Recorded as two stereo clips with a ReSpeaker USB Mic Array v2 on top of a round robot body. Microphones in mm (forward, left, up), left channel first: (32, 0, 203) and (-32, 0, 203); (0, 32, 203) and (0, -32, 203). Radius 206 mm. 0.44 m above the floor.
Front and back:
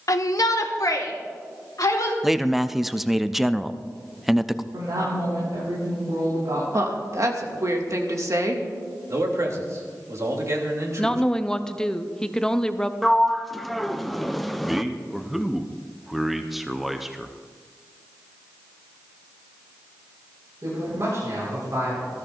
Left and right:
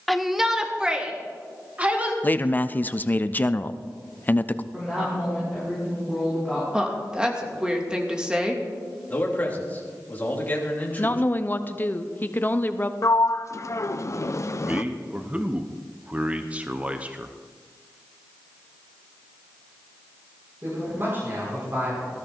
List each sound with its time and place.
0.1 s a shout: straight ahead, 1.4 m; by 2.1 s 25° right, 3 m
2.2 s a man speaking: 100° left, 0.8 m
4.7 s a woman speaking: 170° right, 5 m
6.7 s a woman speaking: 165° right, 2 m
9.1 s a man speaking: 150° left, 3 m
11.0 s a woman speaking: 70° left, 1.0 m
13.0 s a sliding door: 90° left, 0.8 m
14.6 s a man speaking: 100° right, 1.1 m
20.6 s a man speaking: 140° right, 6 m